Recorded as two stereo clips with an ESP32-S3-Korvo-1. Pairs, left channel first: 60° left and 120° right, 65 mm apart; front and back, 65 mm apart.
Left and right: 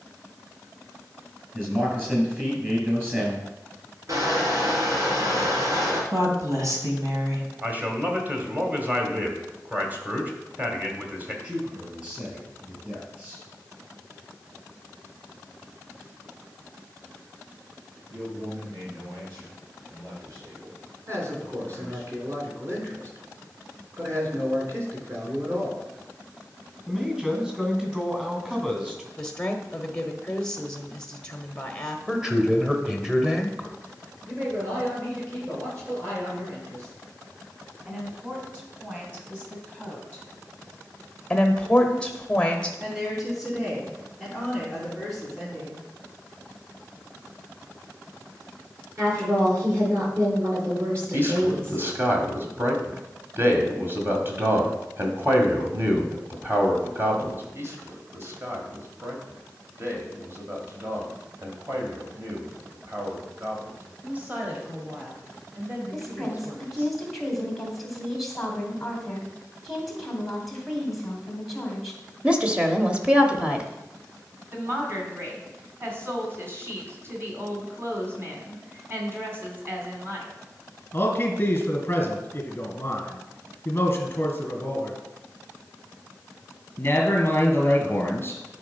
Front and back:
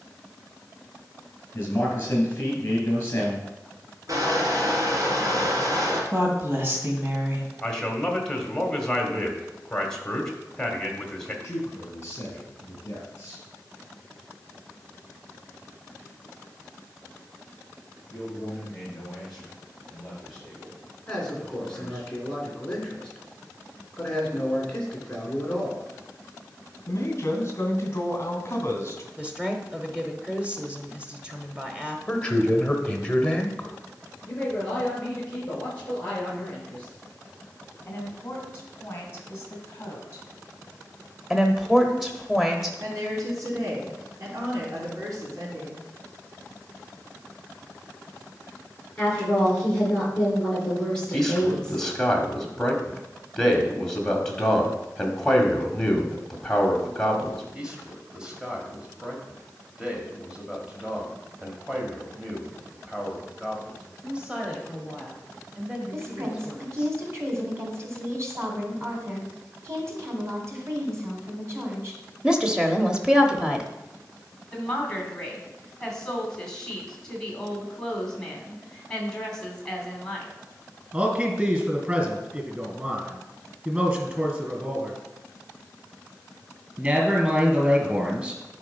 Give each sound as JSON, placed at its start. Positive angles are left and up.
{"t": 1.5, "sound": "a man speaking", "azimuth_deg": -60, "distance_m": 5.0}
{"t": 4.1, "sound": "crushing", "azimuth_deg": -150, "distance_m": 2.5}
{"t": 6.1, "sound": "a woman speaking", "azimuth_deg": -135, "distance_m": 1.9}
{"t": 7.6, "sound": "a man speaking", "azimuth_deg": -75, "distance_m": 1.7}
{"t": 11.4, "sound": "a man speaking", "azimuth_deg": -55, "distance_m": 5.0}
{"t": 18.1, "sound": "a man speaking", "azimuth_deg": -80, "distance_m": 5.0}
{"t": 21.1, "sound": "a man speaking", "azimuth_deg": -80, "distance_m": 3.0}
{"t": 26.9, "sound": "a man speaking", "azimuth_deg": -50, "distance_m": 2.5}
{"t": 29.2, "sound": "a woman speaking", "azimuth_deg": 125, "distance_m": 1.0}
{"t": 32.1, "sound": "a man speaking", "azimuth_deg": -50, "distance_m": 1.3}
{"t": 34.3, "sound": "a man speaking", "azimuth_deg": -70, "distance_m": 5.0}
{"t": 37.9, "sound": "a woman speaking", "azimuth_deg": -55, "distance_m": 3.0}
{"t": 41.3, "sound": "a woman speaking", "azimuth_deg": 100, "distance_m": 0.9}
{"t": 42.8, "sound": "a woman speaking", "azimuth_deg": 160, "distance_m": 3.0}
{"t": 49.0, "sound": "a woman speaking", "azimuth_deg": -75, "distance_m": 4.5}
{"t": 51.1, "sound": "a man speaking", "azimuth_deg": -80, "distance_m": 1.7}
{"t": 57.5, "sound": "a man speaking", "azimuth_deg": -110, "distance_m": 1.9}
{"t": 64.0, "sound": "a woman speaking", "azimuth_deg": -130, "distance_m": 1.6}
{"t": 65.9, "sound": "a woman speaking", "azimuth_deg": 145, "distance_m": 2.5}
{"t": 72.2, "sound": "a woman speaking", "azimuth_deg": -135, "distance_m": 0.9}
{"t": 74.5, "sound": "a woman speaking", "azimuth_deg": -80, "distance_m": 2.5}
{"t": 80.9, "sound": "a man speaking", "azimuth_deg": 115, "distance_m": 2.0}
{"t": 86.8, "sound": "a man speaking", "azimuth_deg": 115, "distance_m": 2.0}